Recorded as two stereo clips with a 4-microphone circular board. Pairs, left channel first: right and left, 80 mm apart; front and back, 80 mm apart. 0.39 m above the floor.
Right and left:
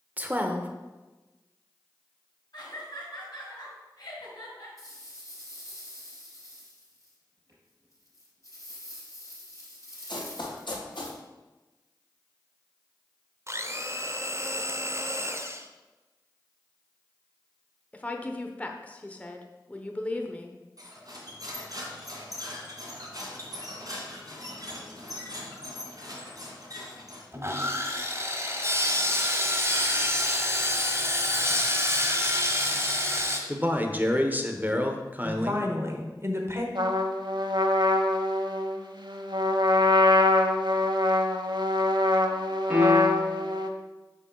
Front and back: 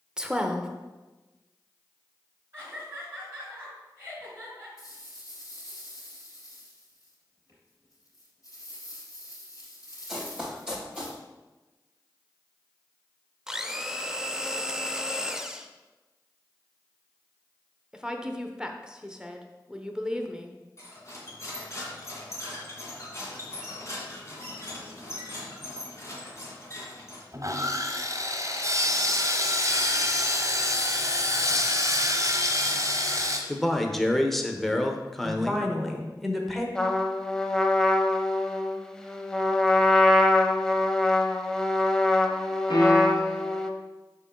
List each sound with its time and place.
0.2 s a woman speaking: 120° left, 0.9 m
2.5 s laughter: 120° right, 4.5 m
4.8 s a rattle: 45° left, 4 m
10.1 s running footsteps: 95° right, 4 m; by 11.2 s 105° right, 4 m
13.5 s a blender: 105° left, 0.6 m
17.9 s a woman speaking: 120° right, 0.8 m
20.8 s cutlery clinking: 55° left, 2.5 m
27.3 s sawing: 140° left, 1.4 m
33.5 s a man speaking: 85° left, 0.8 m
35.2 s a woman speaking: 90° left, 1.2 m
36.8 s a trumpet: 85° left, 0.7 m
42.7 s a piano: 20° left, 2.5 m